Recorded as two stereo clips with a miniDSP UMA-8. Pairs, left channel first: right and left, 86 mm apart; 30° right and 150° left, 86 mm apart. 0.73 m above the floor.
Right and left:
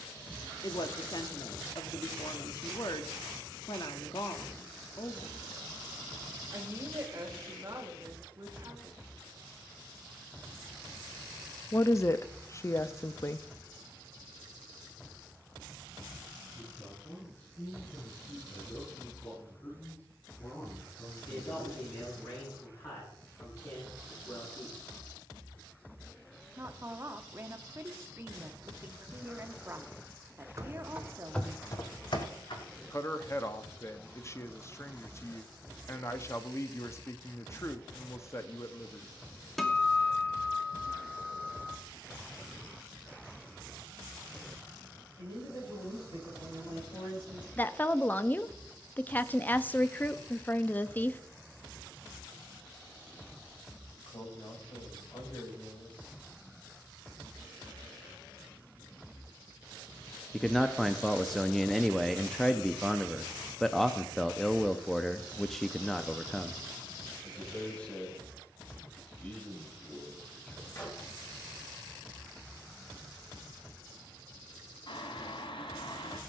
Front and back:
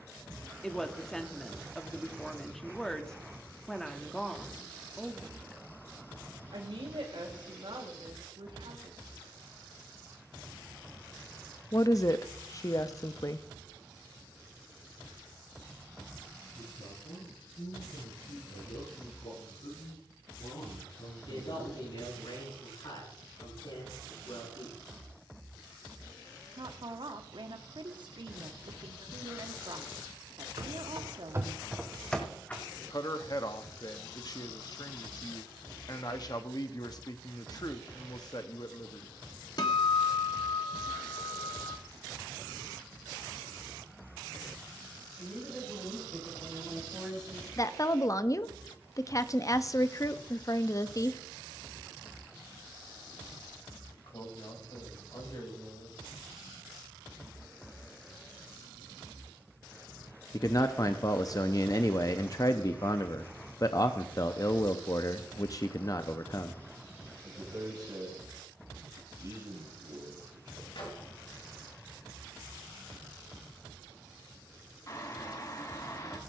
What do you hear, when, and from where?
0.6 s a woman speaking: 115° right, 1.2 m
6.5 s a woman speaking: 145° left, 2.5 m
11.7 s a woman speaking: 55° right, 0.6 m
16.6 s a man speaking: 25° right, 9 m
21.3 s a man speaking: 50° right, 7.5 m
26.6 s a woman speaking: 150° left, 1.2 m
30.6 s running footsteps: 135° left, 1.5 m; by 32.6 s 100° right, 2.5 m
32.9 s a man speaking: 45° right, 0.9 m
39.6 s a guitar: 5° right, 1.2 m
45.2 s a man speaking: 105° right, 5 m
47.6 s a woman speaking: 35° right, 0.6 m
54.0 s a man speaking: 60° right, 4.5 m
60.3 s a man speaking: 5° right, 0.6 m
67.2 s a man speaking: 165° right, 4.5 m
70.7 s a microwave: 40° right, 4 m
74.9 s boiling: 80° right, 1.6 m